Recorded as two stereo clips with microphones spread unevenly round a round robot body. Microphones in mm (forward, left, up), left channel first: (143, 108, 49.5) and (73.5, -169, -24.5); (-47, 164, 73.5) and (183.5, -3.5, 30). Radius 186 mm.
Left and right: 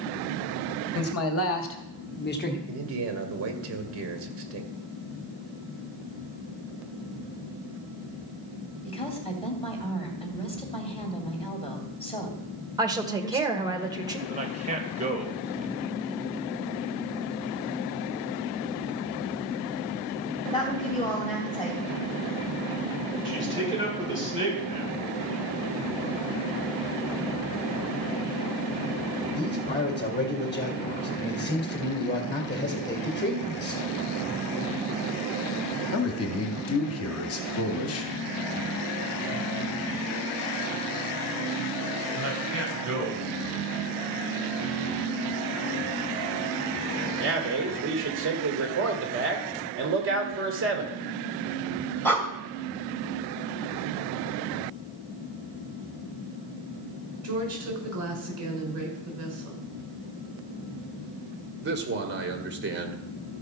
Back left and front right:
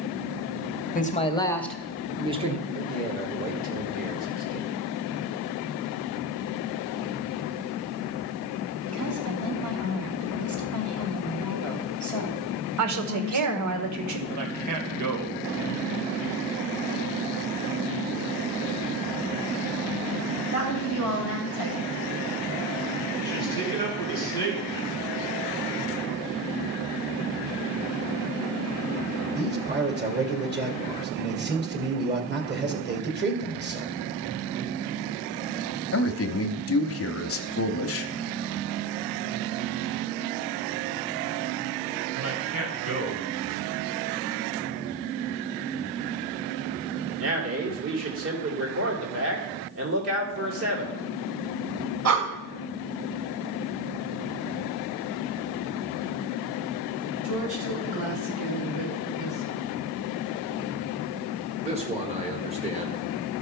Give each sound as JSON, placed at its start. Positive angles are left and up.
{"t": 0.9, "sound": "a man speaking", "azimuth_deg": 90, "distance_m": 1.2}
{"t": 2.7, "sound": "a man speaking", "azimuth_deg": -90, "distance_m": 1.9}
{"t": 8.8, "sound": "a woman speaking", "azimuth_deg": 0, "distance_m": 3.0}
{"t": 12.8, "sound": "a woman speaking", "azimuth_deg": -35, "distance_m": 1.6}
{"t": 14.3, "sound": "a man speaking", "azimuth_deg": -40, "distance_m": 2.5}
{"t": 20.5, "sound": "a woman speaking", "azimuth_deg": 0, "distance_m": 3.0}
{"t": 23.2, "sound": "a man speaking", "azimuth_deg": -30, "distance_m": 6.0}
{"t": 29.4, "sound": "a man speaking", "azimuth_deg": 15, "distance_m": 2.5}
{"t": 35.9, "sound": "a man speaking", "azimuth_deg": 115, "distance_m": 1.1}
{"t": 42.1, "sound": "a man speaking", "azimuth_deg": -75, "distance_m": 4.0}
{"t": 47.2, "sound": "a man speaking", "azimuth_deg": -75, "distance_m": 2.5}
{"t": 52.0, "sound": "breathing", "azimuth_deg": -10, "distance_m": 2.0}
{"t": 57.2, "sound": "a woman speaking", "azimuth_deg": -70, "distance_m": 5.0}
{"t": 61.6, "sound": "a man speaking", "azimuth_deg": -90, "distance_m": 1.6}